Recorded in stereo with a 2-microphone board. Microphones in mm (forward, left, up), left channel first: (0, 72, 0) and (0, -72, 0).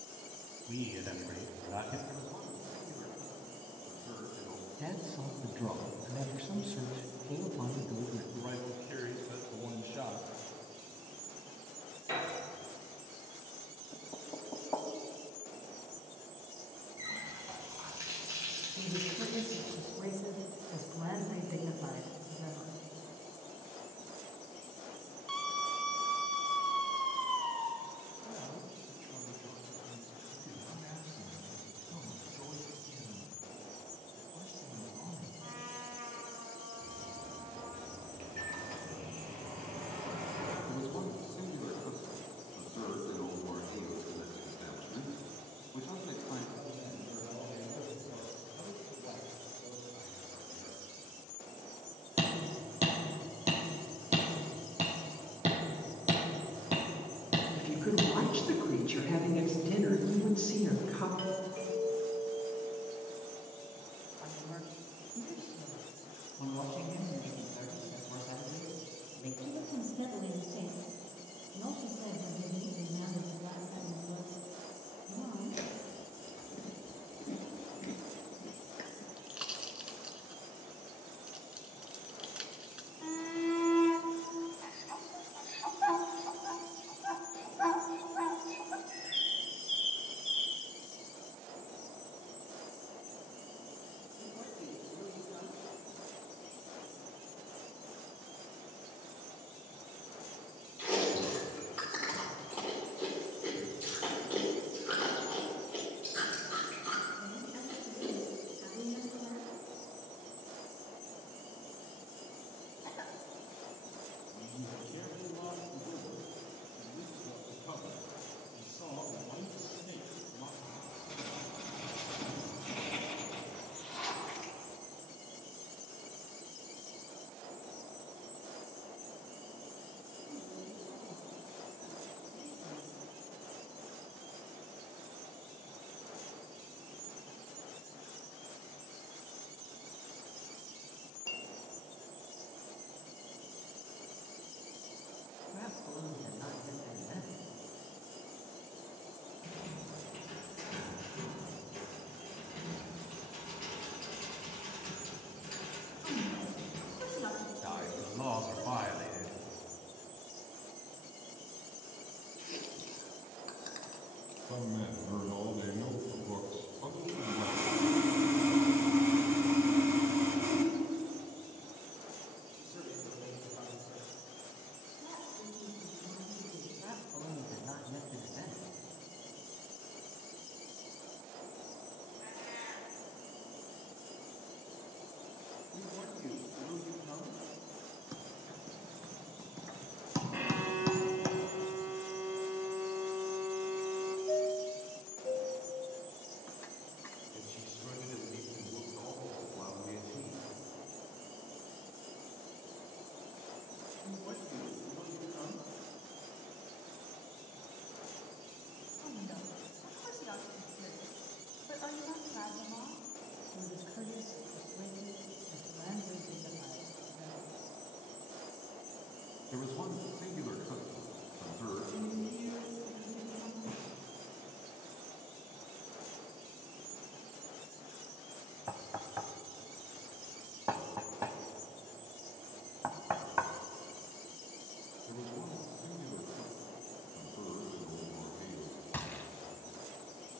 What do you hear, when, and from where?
0.7 s a man speaking: 20° right (ahead or behind), 1.2 m
2.1 s a man speaking: 25° right (ahead or behind), 1.5 m
4.8 s a man speaking: 10° right (ahead or behind), 1.1 m
8.3 s a man speaking: 20° right (ahead or behind), 1.0 m
12.1 s a piano: 30° right (ahead or behind), 4.5 m
13.9 s knocking: 20° left (ahead or behind), 0.8 m
17.0 s a running tap: 20° right (ahead or behind), 1.3 m
18.8 s a woman speaking: 20° right (ahead or behind), 1.4 m
25.3 s a scream: 5° left (ahead or behind), 1.5 m
28.2 s a woman speaking: centre (ahead or behind), 1.3 m
30.3 s a man speaking: 15° right (ahead or behind), 1.9 m
35.4 s a trumpet: 45° right (ahead or behind), 4.5 m
36.8 s a microwave: 75° right (ahead or behind), 2.5 m
40.7 s a man speaking: 40° left (ahead or behind), 1.7 m
46.5 s a man speaking: 70° right (ahead or behind), 4 m
52.2 s hammering: 50° right (ahead or behind), 2 m
57.5 s a woman speaking: 10° left (ahead or behind), 3 m
61.2 s a doorbell: 15° right (ahead or behind), 3 m
64.2 s a man speaking: 10° right (ahead or behind), 1.1 m
66.4 s a man speaking: 55° left (ahead or behind), 2 m
69.4 s a woman speaking: 45° right (ahead or behind), 2.5 m
75.5 s chewing: 60° left (ahead or behind), 1.2 m
79.2 s a pop: 5° right (ahead or behind), 0.9 m
83.0 s a shout: 10° left (ahead or behind), 1.1 m
88.9 s a bird: 45° left (ahead or behind), 1.1 m
94.2 s a man speaking: 25° right (ahead or behind), 3 m
100.8 s chewing: 10° right (ahead or behind), 3.5 m
107.2 s a woman speaking: 20° right (ahead or behind), 3 m
112.8 s a cough: 20° left (ahead or behind), 1.0 m
114.3 s a man speaking: 40° left (ahead or behind), 1.4 m
120.6 s writing: 5° left (ahead or behind), 2 m
123.5 s a zipper: centre (ahead or behind), 3 m
130.2 s a woman speaking: 60° right (ahead or behind), 3.5 m
141.3 s a clink: 20° left (ahead or behind), 0.6 m
145.5 s a man speaking: 15° left (ahead or behind), 1.5 m
149.4 s a rattle: 70° right (ahead or behind), 3.5 m
156.0 s a woman speaking: 35° left (ahead or behind), 2 m
157.6 s a man speaking: 10° right (ahead or behind), 1.1 m
162.4 s chewing: 65° left (ahead or behind), 0.8 m
164.5 s a man speaking: 35° right (ahead or behind), 1.2 m
167.1 s sawing: 15° right (ahead or behind), 1.1 m
172.6 s a man speaking: 35° right (ahead or behind), 3.5 m
175.0 s a woman speaking: 45° right (ahead or behind), 2.5 m
176.8 s a man speaking: 20° right (ahead or behind), 1.3 m
182.2 s a cat meowing: 70° right (ahead or behind), 2.5 m
185.7 s a man speaking: 10° left (ahead or behind), 1.5 m
188.1 s typing on a keyboard: 20° right (ahead or behind), 1.0 m
190.3 s a violin: 15° right (ahead or behind), 0.9 m
194.3 s a chime: 15° left (ahead or behind), 0.6 m
197.3 s a man speaking: 10° left (ahead or behind), 1.9 m
204.0 s a man speaking: 20° right (ahead or behind), 3 m
209.0 s a woman speaking: 25° left (ahead or behind), 1.0 m
213.5 s a woman speaking: 25° right (ahead or behind), 1.0 m
219.5 s a man speaking: 20° left (ahead or behind), 1.2 m
221.9 s a woman speaking: 50° right (ahead or behind), 2.5 m
223.7 s a snare drum: 55° right (ahead or behind), 2 m
228.7 s knocking: 20° right (ahead or behind), 0.6 m
235.1 s a man speaking: 55° left (ahead or behind), 2 m
238.9 s a gunshot: 15° left (ahead or behind), 0.6 m